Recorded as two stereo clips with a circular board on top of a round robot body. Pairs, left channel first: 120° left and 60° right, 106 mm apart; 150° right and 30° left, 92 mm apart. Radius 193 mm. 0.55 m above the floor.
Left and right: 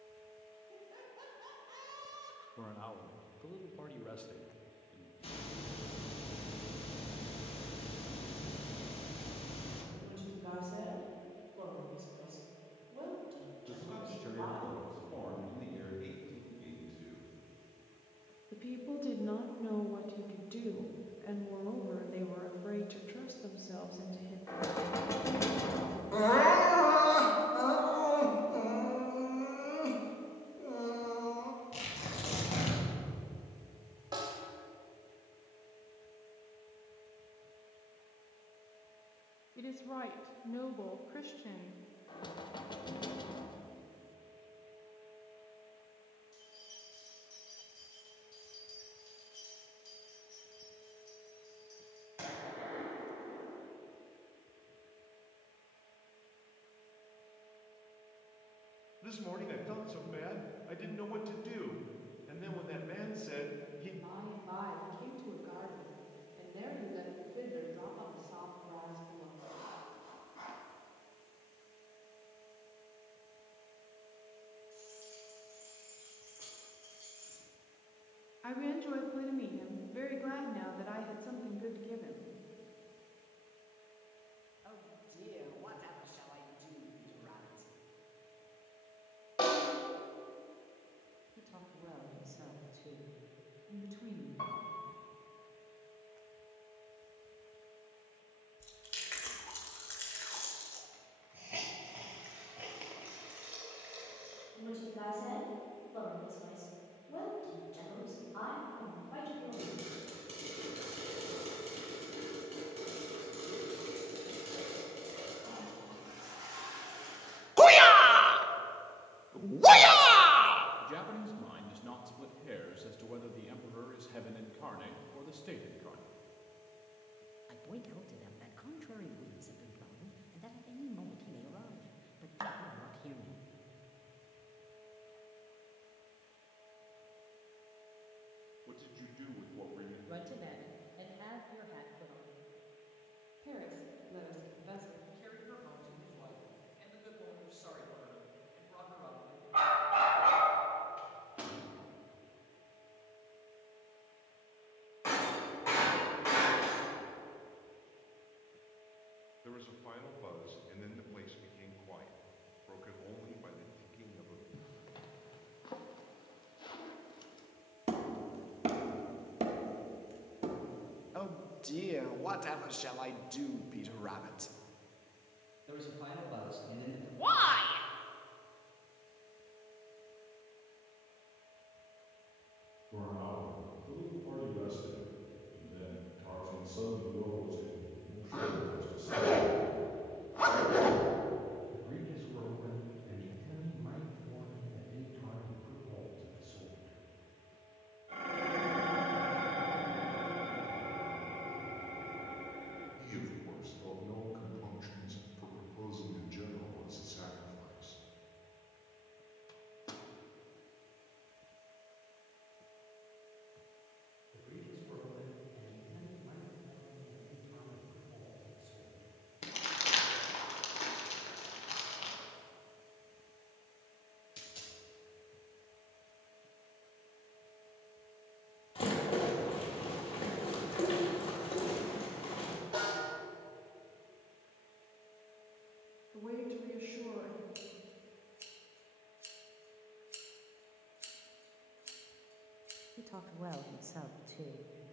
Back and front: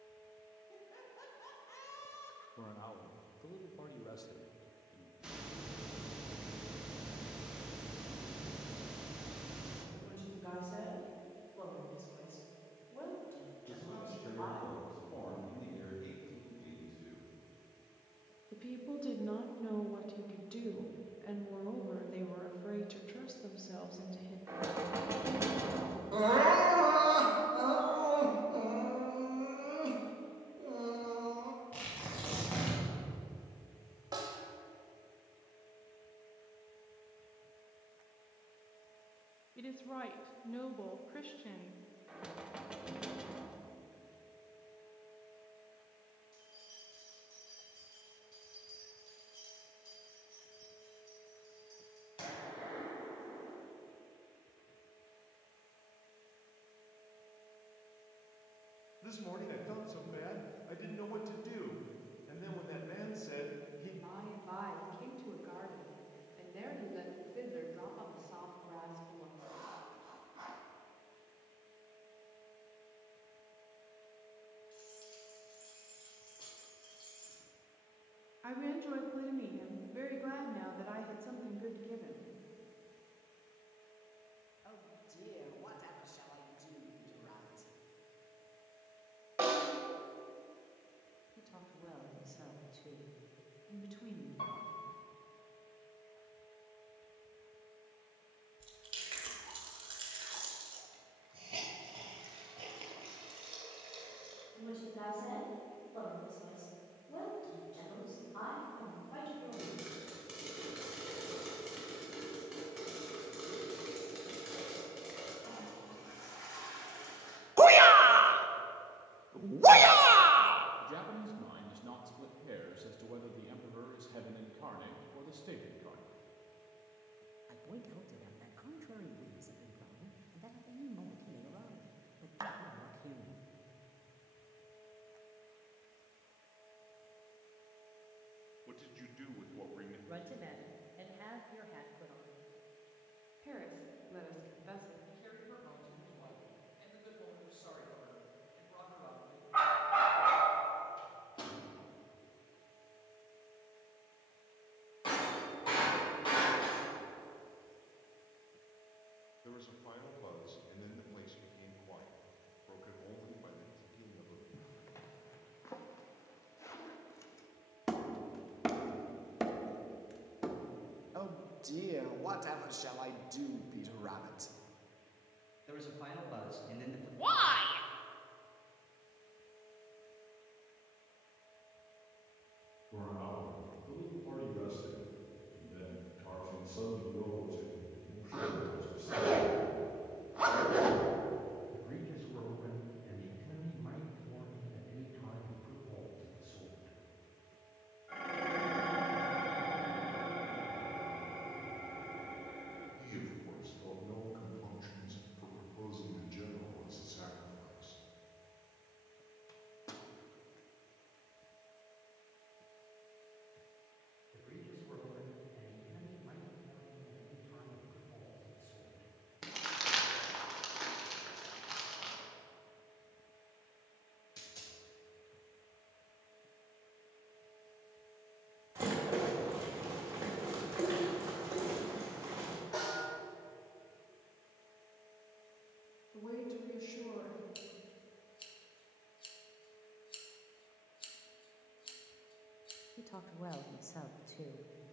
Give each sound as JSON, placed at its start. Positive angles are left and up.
{"t": 0.7, "sound": "laughter", "azimuth_deg": -105, "distance_m": 1.8}
{"t": 2.6, "sound": "a man speaking", "azimuth_deg": -165, "distance_m": 0.8}
{"t": 5.2, "sound": "a hiss", "azimuth_deg": 110, "distance_m": 1.1}
{"t": 9.9, "sound": "a woman speaking", "azimuth_deg": -85, "distance_m": 2.5}
{"t": 13.7, "sound": "a man speaking", "azimuth_deg": -150, "distance_m": 1.4}
{"t": 18.5, "sound": "a woman speaking", "azimuth_deg": 155, "distance_m": 1.2}
{"t": 24.5, "sound": "knocking", "azimuth_deg": 75, "distance_m": 0.8}
{"t": 26.1, "sound": "crying", "azimuth_deg": 60, "distance_m": 1.0}
{"t": 31.7, "sound": "tearing paper", "azimuth_deg": 135, "distance_m": 0.8}
{"t": 34.1, "sound": "a snare drum", "azimuth_deg": -15, "distance_m": 0.9}
{"t": 39.6, "sound": "a woman speaking", "azimuth_deg": 150, "distance_m": 0.7}
{"t": 42.1, "sound": "knocking", "azimuth_deg": 105, "distance_m": 0.6}
{"t": 46.3, "sound": "keys jangling", "azimuth_deg": 170, "distance_m": 2.5}
{"t": 52.2, "sound": "a gunshot", "azimuth_deg": -125, "distance_m": 3.0}
{"t": 59.0, "sound": "a man speaking", "azimuth_deg": -165, "distance_m": 1.3}
{"t": 64.0, "sound": "a woman speaking", "azimuth_deg": -45, "distance_m": 1.4}
{"t": 69.4, "sound": "writing", "azimuth_deg": 70, "distance_m": 1.5}
{"t": 74.7, "sound": "keys jangling", "azimuth_deg": -125, "distance_m": 2.0}
{"t": 78.4, "sound": "a woman speaking", "azimuth_deg": 60, "distance_m": 1.1}
{"t": 84.6, "sound": "a man speaking", "azimuth_deg": -125, "distance_m": 1.4}
{"t": 89.4, "sound": "a snare drum", "azimuth_deg": 90, "distance_m": 1.9}
{"t": 91.4, "sound": "a woman speaking", "azimuth_deg": -70, "distance_m": 1.3}
{"t": 94.4, "sound": "a piano", "azimuth_deg": 180, "distance_m": 0.5}
{"t": 98.6, "sound": "chewing", "azimuth_deg": 50, "distance_m": 0.9}
{"t": 100.9, "sound": "a hiss", "azimuth_deg": 15, "distance_m": 0.6}
{"t": 104.5, "sound": "a woman speaking", "azimuth_deg": 180, "distance_m": 2.5}
{"t": 109.5, "sound": "a pop", "azimuth_deg": -55, "distance_m": 2.0}
{"t": 115.4, "sound": "a toilet flushing", "azimuth_deg": -105, "distance_m": 2.5}
{"t": 117.6, "sound": "a shout", "azimuth_deg": 25, "distance_m": 0.6}
{"t": 120.8, "sound": "a man speaking", "azimuth_deg": 25, "distance_m": 0.7}
{"t": 127.5, "sound": "a man speaking", "azimuth_deg": 30, "distance_m": 0.8}
{"t": 132.4, "sound": "a clap", "azimuth_deg": -10, "distance_m": 1.2}
{"t": 138.7, "sound": "a man speaking", "azimuth_deg": -50, "distance_m": 1.0}
{"t": 140.1, "sound": "a woman speaking", "azimuth_deg": -30, "distance_m": 0.8}
{"t": 143.4, "sound": "a woman speaking", "azimuth_deg": -40, "distance_m": 1.2}
{"t": 145.1, "sound": "a man speaking", "azimuth_deg": -150, "distance_m": 2.5}
{"t": 149.5, "sound": "a dog barking", "azimuth_deg": -75, "distance_m": 2.5}
{"t": 151.0, "sound": "a microwave", "azimuth_deg": -135, "distance_m": 1.9}
{"t": 155.0, "sound": "breaking glass", "azimuth_deg": -175, "distance_m": 2.0}
{"t": 159.4, "sound": "a man speaking", "azimuth_deg": -165, "distance_m": 0.9}
{"t": 164.5, "sound": "a zipper", "azimuth_deg": 160, "distance_m": 0.6}
{"t": 167.9, "sound": "hammering", "azimuth_deg": -60, "distance_m": 0.7}
{"t": 171.1, "sound": "a man speaking", "azimuth_deg": 40, "distance_m": 0.7}
{"t": 175.7, "sound": "a man speaking", "azimuth_deg": -70, "distance_m": 1.9}
{"t": 177.2, "sound": "a shout", "azimuth_deg": 155, "distance_m": 0.9}
{"t": 182.9, "sound": "a man speaking", "azimuth_deg": -105, "distance_m": 2.0}
{"t": 188.3, "sound": "a zipper", "azimuth_deg": 75, "distance_m": 1.2}
{"t": 191.7, "sound": "a man speaking", "azimuth_deg": -90, "distance_m": 1.6}
{"t": 198.1, "sound": "dishes clattering", "azimuth_deg": -65, "distance_m": 2.5}
{"t": 203.0, "sound": "a man speaking", "azimuth_deg": 175, "distance_m": 1.7}
{"t": 209.5, "sound": "a microwave", "azimuth_deg": 165, "distance_m": 0.8}
{"t": 214.3, "sound": "a man speaking", "azimuth_deg": -85, "distance_m": 3.0}
{"t": 219.4, "sound": "crumpling", "azimuth_deg": 120, "distance_m": 0.8}
{"t": 224.4, "sound": "a dropped coin", "azimuth_deg": 160, "distance_m": 0.9}
{"t": 228.8, "sound": "a rattle", "azimuth_deg": 90, "distance_m": 1.3}
{"t": 232.7, "sound": "a snare drum", "azimuth_deg": -105, "distance_m": 3.0}
{"t": 236.1, "sound": "a woman speaking", "azimuth_deg": -125, "distance_m": 1.8}
{"t": 237.6, "sound": "scissors", "azimuth_deg": -125, "distance_m": 0.9}
{"t": 243.0, "sound": "a woman speaking", "azimuth_deg": -110, "distance_m": 0.7}